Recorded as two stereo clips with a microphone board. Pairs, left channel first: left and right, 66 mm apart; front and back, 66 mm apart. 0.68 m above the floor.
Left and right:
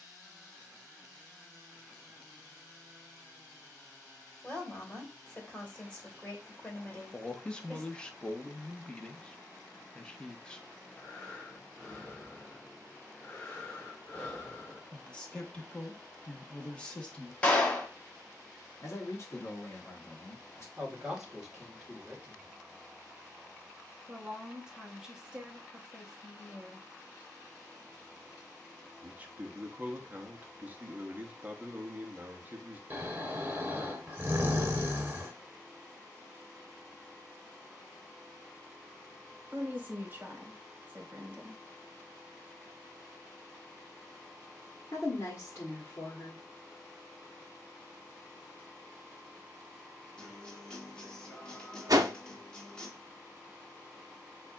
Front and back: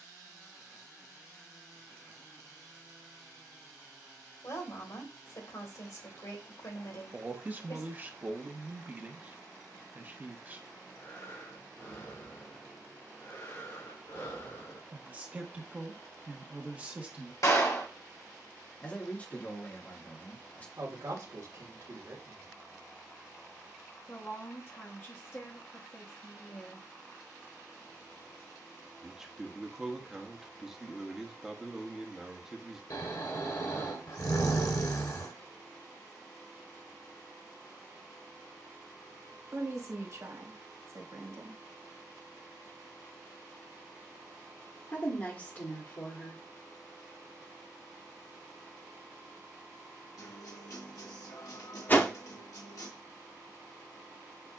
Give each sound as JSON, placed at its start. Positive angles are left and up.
{"t": 4.4, "sound": "a woman speaking", "azimuth_deg": 20, "distance_m": 2.0}
{"t": 7.1, "sound": "a man speaking", "azimuth_deg": 155, "distance_m": 0.7}
{"t": 10.7, "sound": "breathing", "azimuth_deg": 25, "distance_m": 1.7}
{"t": 14.9, "sound": "a man speaking", "azimuth_deg": 145, "distance_m": 1.2}
{"t": 17.4, "sound": "a clap", "azimuth_deg": 25, "distance_m": 1.1}
{"t": 18.8, "sound": "a man speaking", "azimuth_deg": 60, "distance_m": 1.6}
{"t": 20.8, "sound": "a man speaking", "azimuth_deg": -175, "distance_m": 1.7}
{"t": 24.1, "sound": "a woman speaking", "azimuth_deg": -20, "distance_m": 1.1}
{"t": 29.0, "sound": "a man speaking", "azimuth_deg": -105, "distance_m": 0.8}
{"t": 32.9, "sound": "snoring", "azimuth_deg": -30, "distance_m": 1.2}
{"t": 39.5, "sound": "a woman speaking", "azimuth_deg": -150, "distance_m": 1.7}
{"t": 44.9, "sound": "a woman speaking", "azimuth_deg": 45, "distance_m": 1.2}
{"t": 50.2, "sound": "a guitar", "azimuth_deg": 15, "distance_m": 1.2}
{"t": 51.9, "sound": "a whoosh", "azimuth_deg": -60, "distance_m": 0.7}